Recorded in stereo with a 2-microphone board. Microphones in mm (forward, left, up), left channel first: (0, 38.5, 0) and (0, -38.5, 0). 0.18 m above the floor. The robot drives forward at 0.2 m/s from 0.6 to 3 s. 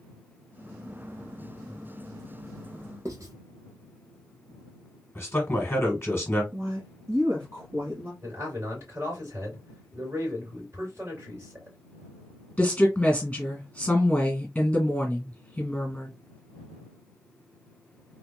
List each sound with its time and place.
3.0 s writing: 45° right (ahead or behind), 1.2 m
5.2 s a man speaking: 30° left (ahead or behind), 1.2 m
6.5 s a woman speaking: 40° right (ahead or behind), 1.6 m
8.2 s a man speaking: 30° right (ahead or behind), 2.5 m
12.6 s a woman speaking: 20° left (ahead or behind), 1.5 m